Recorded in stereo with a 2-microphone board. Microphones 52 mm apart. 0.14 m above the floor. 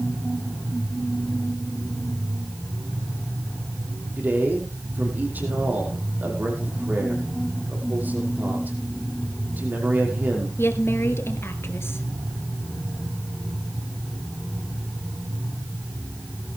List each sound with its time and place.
4.2 s a man speaking: 35° right (ahead or behind), 5.5 m
10.6 s a woman speaking: 50° left (ahead or behind), 1.9 m